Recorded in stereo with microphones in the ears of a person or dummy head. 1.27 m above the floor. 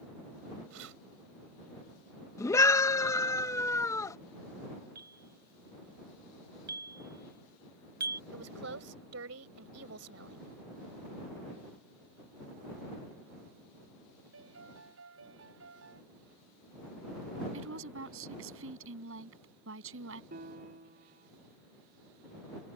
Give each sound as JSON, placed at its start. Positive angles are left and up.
{"t": 0.7, "sound": "keys jangling", "side_deg": -85}
{"t": 2.4, "sound": "a scream", "side_deg": 20}
{"t": 5.0, "sound": "a bell", "side_deg": -60}
{"t": 8.3, "sound": "a woman speaking", "side_deg": -75}
{"t": 14.3, "sound": "a piano", "side_deg": -85}
{"t": 17.5, "sound": "a woman speaking", "side_deg": -80}
{"t": 20.3, "sound": "a piano", "side_deg": -55}